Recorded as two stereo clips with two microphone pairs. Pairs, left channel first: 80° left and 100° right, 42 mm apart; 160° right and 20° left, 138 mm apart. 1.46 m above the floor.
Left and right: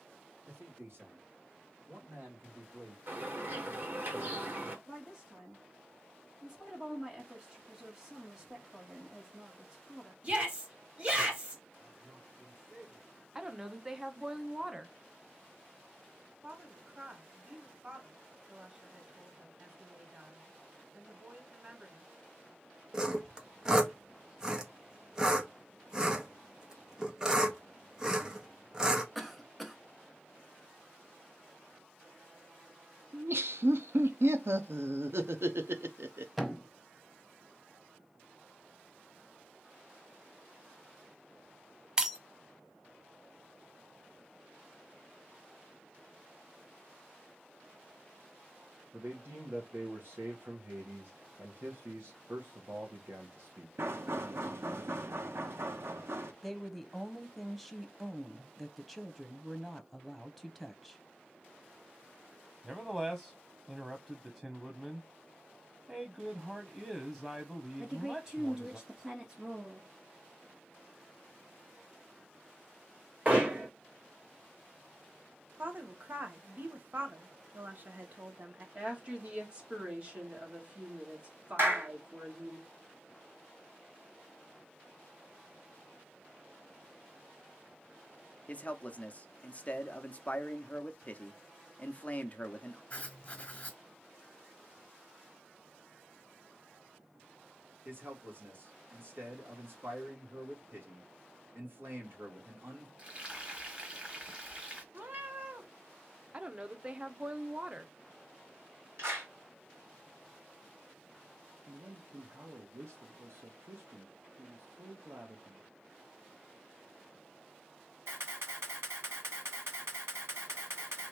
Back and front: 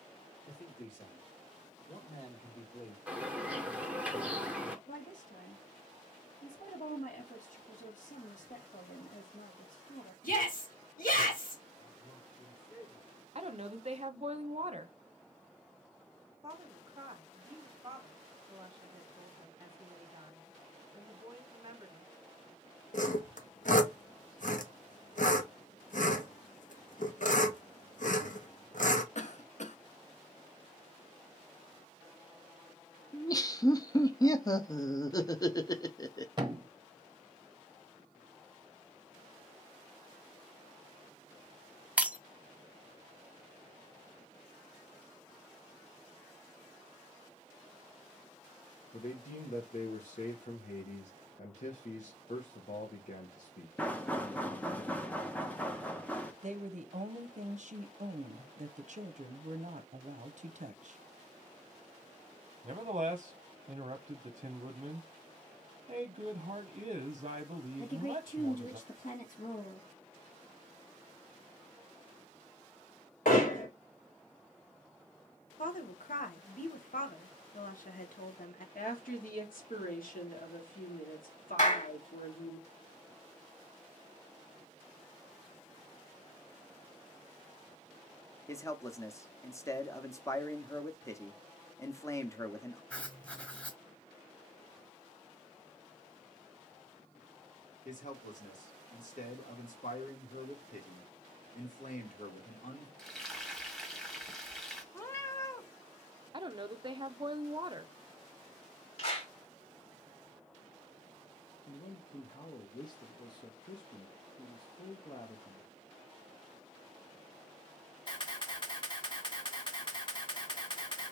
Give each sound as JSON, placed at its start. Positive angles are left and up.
{"t": 0.4, "sound": "a man speaking", "azimuth_deg": -120, "distance_m": 2.0}
{"t": 3.1, "sound": "a bird", "azimuth_deg": -60, "distance_m": 1.3}
{"t": 4.9, "sound": "a woman speaking", "azimuth_deg": -175, "distance_m": 2.0}
{"t": 10.2, "sound": "a shout", "azimuth_deg": -160, "distance_m": 2.5}
{"t": 11.8, "sound": "a man speaking", "azimuth_deg": -175, "distance_m": 2.5}
{"t": 13.3, "sound": "a woman speaking", "azimuth_deg": -20, "distance_m": 0.9}
{"t": 16.4, "sound": "a woman speaking", "azimuth_deg": -40, "distance_m": 1.3}
{"t": 22.9, "sound": "sawing", "azimuth_deg": -175, "distance_m": 1.0}
{"t": 29.1, "sound": "a cough", "azimuth_deg": 170, "distance_m": 1.1}
{"t": 33.1, "sound": "laughter", "azimuth_deg": -100, "distance_m": 0.6}
{"t": 36.4, "sound": "a thud", "azimuth_deg": -10, "distance_m": 1.0}
{"t": 42.0, "sound": "breaking glass", "azimuth_deg": -40, "distance_m": 0.8}
{"t": 48.9, "sound": "a man speaking", "azimuth_deg": -130, "distance_m": 1.2}
{"t": 53.8, "sound": "knocking", "azimuth_deg": -80, "distance_m": 0.8}
{"t": 56.4, "sound": "a woman speaking", "azimuth_deg": -5, "distance_m": 0.7}
{"t": 62.6, "sound": "a man speaking", "azimuth_deg": -15, "distance_m": 0.8}
{"t": 67.8, "sound": "a woman speaking", "azimuth_deg": 180, "distance_m": 2.0}
{"t": 73.2, "sound": "hammering", "azimuth_deg": -155, "distance_m": 2.5}
{"t": 75.6, "sound": "a woman speaking", "azimuth_deg": -145, "distance_m": 1.1}
{"t": 78.8, "sound": "a woman speaking", "azimuth_deg": -160, "distance_m": 2.0}
{"t": 81.6, "sound": "a clap", "azimuth_deg": -130, "distance_m": 2.5}
{"t": 88.5, "sound": "a man speaking", "azimuth_deg": 130, "distance_m": 0.8}
{"t": 92.9, "sound": "writing", "azimuth_deg": 120, "distance_m": 1.6}
{"t": 97.8, "sound": "a man speaking", "azimuth_deg": -135, "distance_m": 2.0}
{"t": 103.0, "sound": "frying", "azimuth_deg": -75, "distance_m": 1.4}
{"t": 104.9, "sound": "a cat meowing", "azimuth_deg": -95, "distance_m": 1.0}
{"t": 106.3, "sound": "a woman speaking", "azimuth_deg": -35, "distance_m": 0.6}
{"t": 109.0, "sound": "a clap", "azimuth_deg": -120, "distance_m": 2.5}
{"t": 111.7, "sound": "a man speaking", "azimuth_deg": -100, "distance_m": 1.0}
{"t": 118.1, "sound": "a camera shutter", "azimuth_deg": -110, "distance_m": 2.0}